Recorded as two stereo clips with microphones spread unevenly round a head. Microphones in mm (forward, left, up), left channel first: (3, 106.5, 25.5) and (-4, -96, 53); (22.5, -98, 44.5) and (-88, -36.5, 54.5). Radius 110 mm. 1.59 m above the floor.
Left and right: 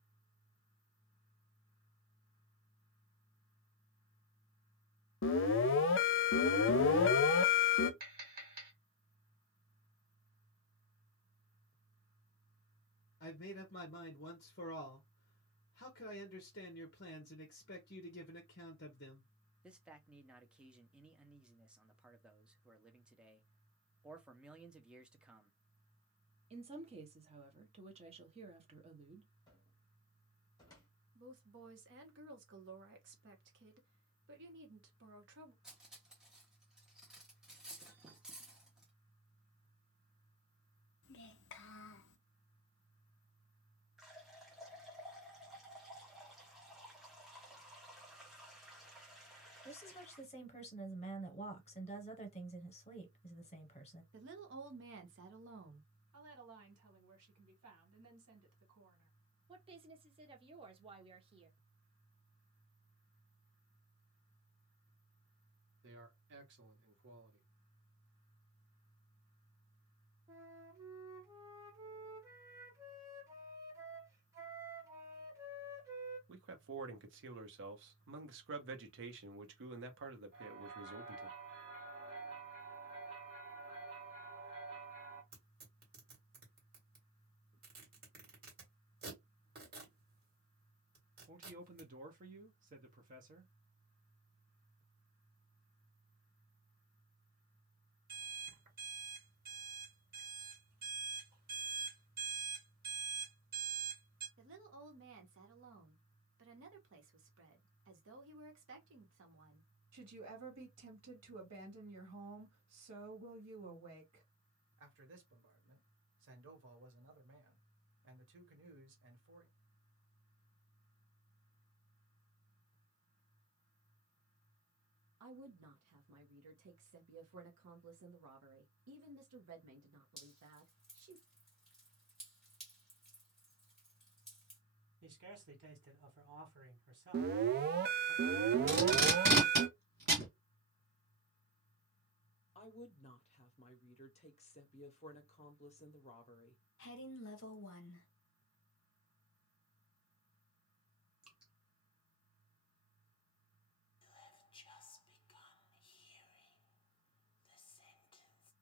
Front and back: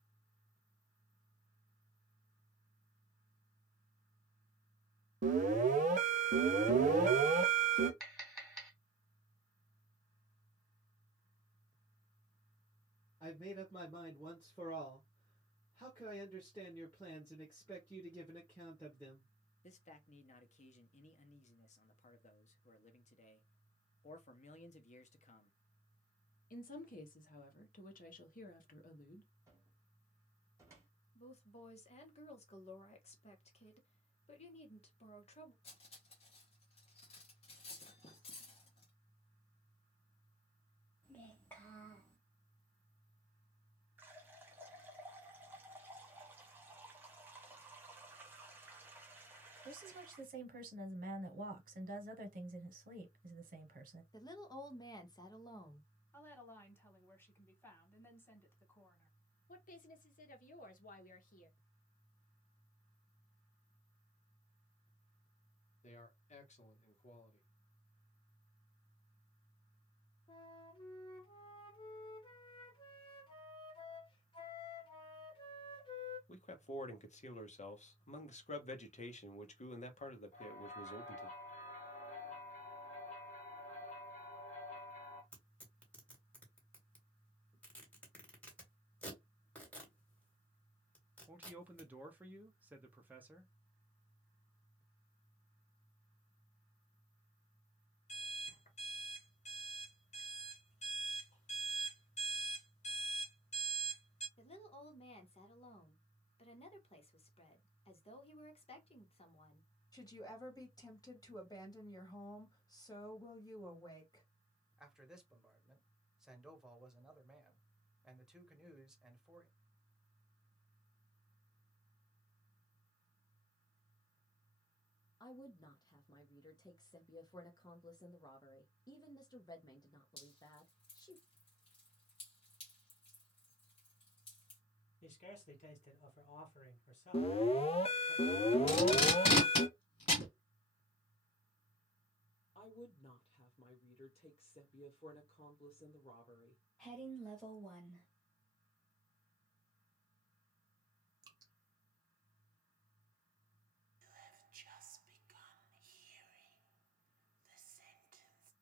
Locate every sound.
5.2 s an alarm: 115° left, 0.6 m
8.0 s tapping: 120° right, 1.8 m
13.2 s a man speaking: 55° left, 0.6 m
19.6 s a man speaking: 5° right, 0.6 m
26.5 s a woman speaking: 35° right, 0.8 m
29.5 s a cupboard door: 155° left, 0.9 m
31.1 s a woman speaking: 65° right, 1.0 m
35.6 s cutlery clinking: 20° right, 0.8 m
41.0 s a child speaking: 55° left, 0.5 m
44.0 s a running tap: 165° right, 0.6 m
49.6 s a woman speaking: 150° left, 1.0 m
54.1 s a woman speaking: 85° right, 0.7 m
56.1 s a woman speaking: 105° right, 1.4 m
59.5 s a woman speaking: 25° right, 0.9 m
65.8 s a man speaking: 60° right, 1.1 m
70.3 s a flute: 45° right, 0.6 m
76.3 s a man speaking: 60° right, 0.9 m
80.3 s a bell: 50° right, 1.7 m
85.3 s tearing paper: 110° right, 1.7 m
91.3 s a man speaking: 135° right, 0.6 m
98.1 s an alarm clock: 55° right, 1.6 m
104.4 s a woman speaking: 70° right, 1.1 m
109.9 s a woman speaking: 90° right, 1.2 m
114.8 s a man speaking: 125° right, 1.2 m
125.2 s a woman speaking: 90° right, 0.7 m
130.2 s dripping: 15° right, 1.5 m
135.0 s a man speaking: 60° right, 1.3 m
137.1 s an alarm: 55° right, 0.6 m
138.7 s tape being pulled: 60° right, 1.9 m
142.6 s a woman speaking: 25° left, 0.8 m
146.8 s a woman speaking: 60° left, 0.7 m
151.2 s dripping: 170° right, 0.6 m
154.0 s whispering: 155° left, 0.6 m